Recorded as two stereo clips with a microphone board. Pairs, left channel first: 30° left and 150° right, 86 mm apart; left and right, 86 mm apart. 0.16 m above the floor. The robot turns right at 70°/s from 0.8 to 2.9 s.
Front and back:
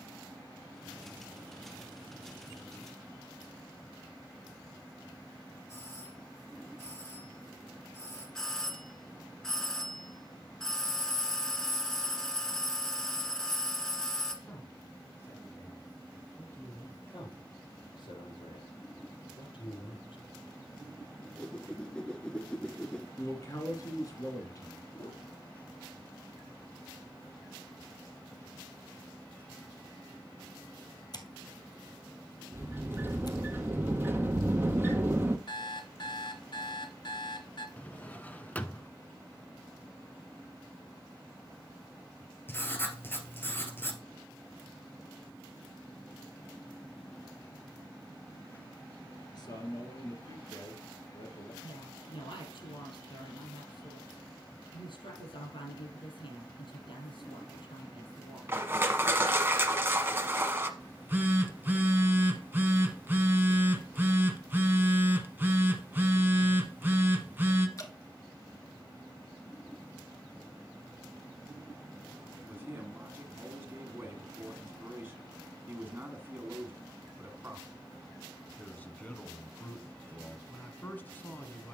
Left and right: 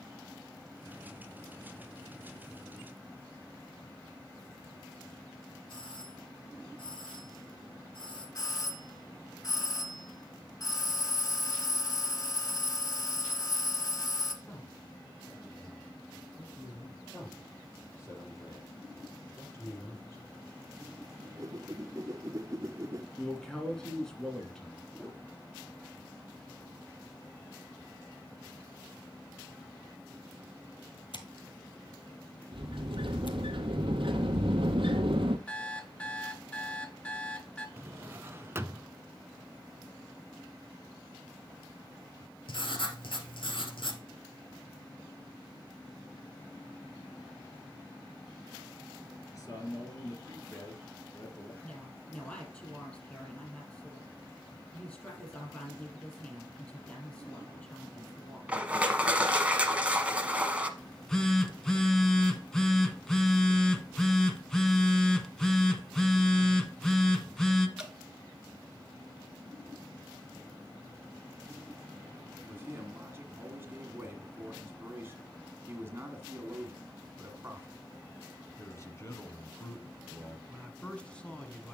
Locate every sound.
5.7 s a doorbell: 85° left, 5.5 m
8.3 s a doorbell: 110° left, 2.5 m
14.4 s a man speaking: 60° left, 1.8 m
17.1 s a man speaking: 30° left, 4 m
21.2 s a whoosh: 45° right, 0.5 m
23.2 s a man speaking: 10° left, 1.8 m
24.9 s a piano: 15° left, 2.5 m
31.1 s scissors: 65° left, 1.1 m
32.5 s a sliding door: 85° right, 1.0 m
35.5 s an alarm clock: 15° left, 0.8 m
37.8 s a drawer: 35° right, 0.5 m
42.5 s writing: 95° left, 1.5 m
49.3 s a man speaking: 45° left, 3 m
51.6 s a woman speaking: 15° left, 5 m
58.5 s crushing: 145° right, 1.1 m
60.8 s a phone buzzing: 170° left, 1.1 m
67.8 s dripping: 10° right, 1.0 m
72.5 s a man speaking: 115° right, 1.9 m
78.6 s a man speaking: 80° left, 1.5 m
80.5 s a man speaking: 35° left, 1.5 m